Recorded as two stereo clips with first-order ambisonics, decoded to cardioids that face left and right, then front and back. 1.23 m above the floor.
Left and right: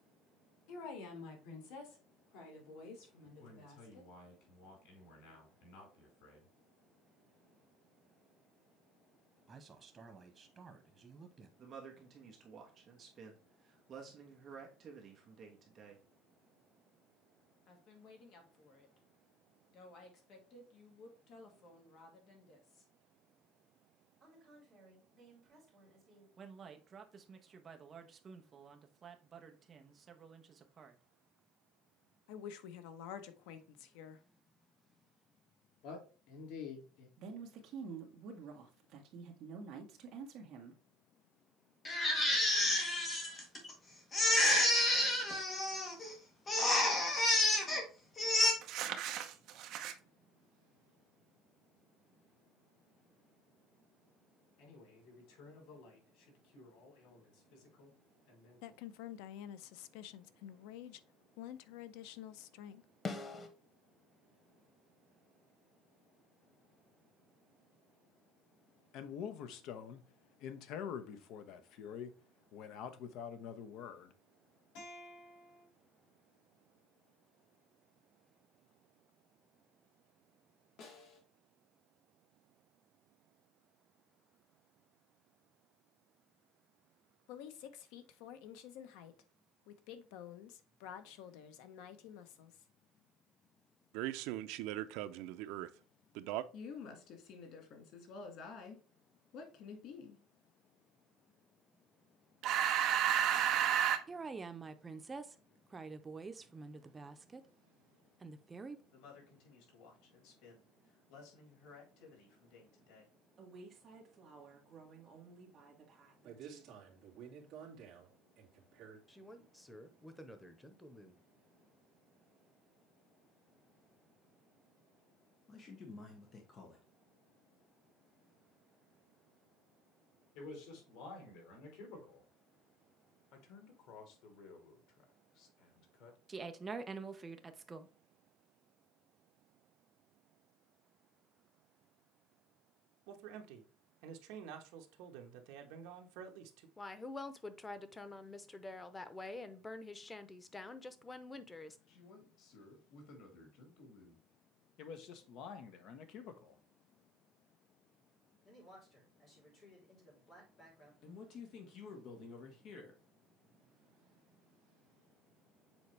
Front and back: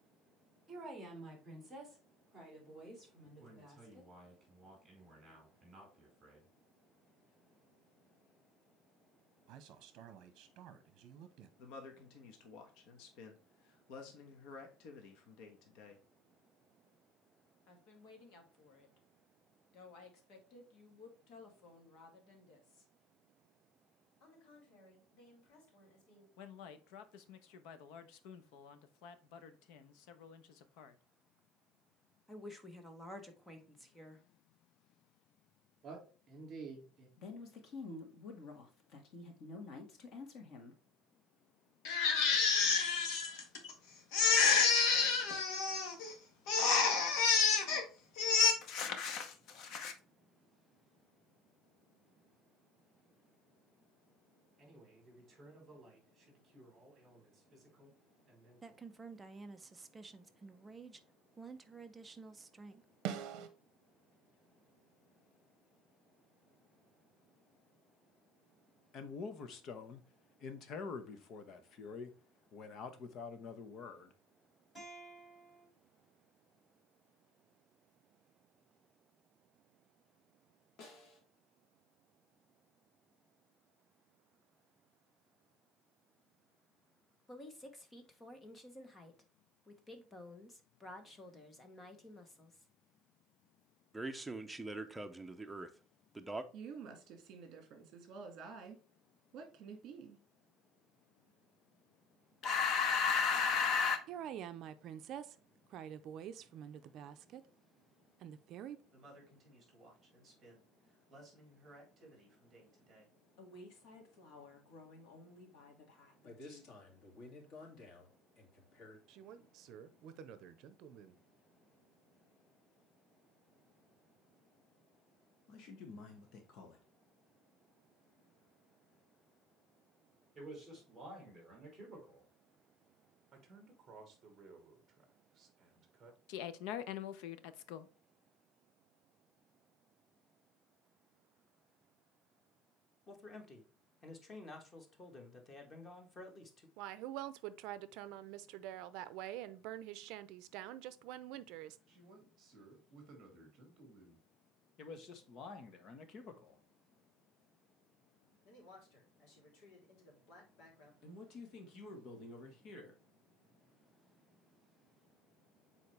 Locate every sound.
0.7 s a woman speaking: 105° left, 1.9 m; by 4.1 s 80° left, 5 m
3.2 s a man speaking: 110° left, 4.5 m
9.5 s a man speaking: 160° right, 0.8 m
11.6 s a man speaking: 30° right, 1.2 m
17.7 s a woman speaking: 40° left, 2.0 m
24.2 s a woman speaking: 5° right, 3.5 m
26.4 s a man speaking: 20° right, 0.9 m
32.3 s a woman speaking: 85° left, 0.9 m
35.8 s a man speaking: 115° left, 3.5 m
37.2 s a woman speaking: 45° right, 1.7 m
41.9 s a baby crying: 20° left, 1.5 m
48.6 s crumpling: 45° right, 0.7 m
54.6 s a man speaking: 110° left, 4 m
58.6 s a woman speaking: 100° left, 0.5 m
63.0 s a snare drum: 155° left, 0.8 m
68.9 s a man speaking: 55° left, 0.8 m
74.8 s a guitar: 80° left, 5 m
80.8 s a snare drum: 45° left, 1.5 m
87.3 s a woman speaking: 75° left, 0.9 m
93.9 s a man speaking: 95° right, 0.5 m
96.5 s a woman speaking: 130° left, 1.8 m
102.4 s breathing: 45° right, 0.7 m
104.1 s a woman speaking: 160° right, 0.5 m
108.9 s a man speaking: 105° left, 4 m
113.4 s a woman speaking: 25° right, 2 m
116.2 s a man speaking: 40° right, 2 m
119.1 s a man speaking: 170° left, 0.7 m
125.5 s a man speaking: 30° left, 1.0 m
130.3 s a man speaking: 90° left, 4 m
133.3 s a man speaking: 110° left, 1.5 m
136.3 s a woman speaking: 15° right, 0.6 m
143.1 s a man speaking: 70° right, 1.2 m
146.8 s a woman speaking: 165° left, 0.5 m
151.9 s a man speaking: 115° left, 2 m
154.8 s a man speaking: 55° left, 1.0 m
158.4 s a man speaking: 30° left, 3 m
161.0 s a man speaking: 45° left, 1.6 m